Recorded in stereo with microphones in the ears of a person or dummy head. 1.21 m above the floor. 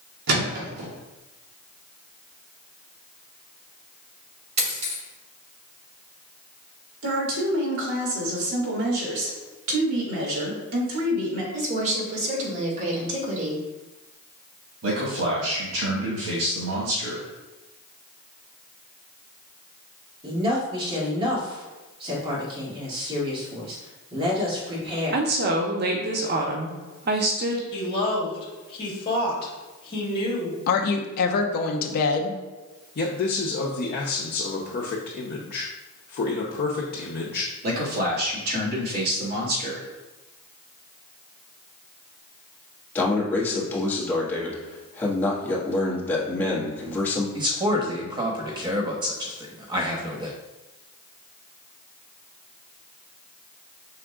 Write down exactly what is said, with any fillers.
There are two main classes of simple measures, two-beat measure and three-beat measure. This worship was certainly of great antiquity. Like a flash, you turned and faced the monster. Enough, Michel, enough, said Barbicane in a serious voice. Let us prepare. And so, late this autumn, I stood... He loved, he thought, he knew. Aren't you ever going to bed? Yet this is of the essence of a perfect image. For in a perfect image... Like a flash, you turned and faced the monster. Dominant race of Pellucidar, David, have not yet learned that men conversum... It's hardly improper to care about such a thing. I have no doubt.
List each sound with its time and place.
0.3 s a thud: 60° right (ahead or behind), 1.5 m
4.6 s a dropped coin: 35° right (ahead or behind), 2.5 m
7.0 s a woman speaking: 75° right (ahead or behind), 2.0 m
11.5 s a woman speaking: 45° right (ahead or behind), 1.9 m
14.8 s a man speaking: 85° right, 1.5 m
20.2 s a woman speaking: 30° right (ahead or behind), 2 m
25.1 s a woman speaking: 50° right (ahead or behind), 0.8 m
27.7 s a woman speaking: 35° left (ahead or behind), 2 m
30.7 s a woman speaking: 55° left (ahead or behind), 0.5 m
33.0 s a man speaking: 50° left (ahead or behind), 0.6 m
37.6 s a man speaking: 55° right (ahead or behind), 1.8 m
43.0 s a man speaking: 10° left (ahead or behind), 1.5 m
47.4 s a man speaking: 25° right (ahead or behind), 0.8 m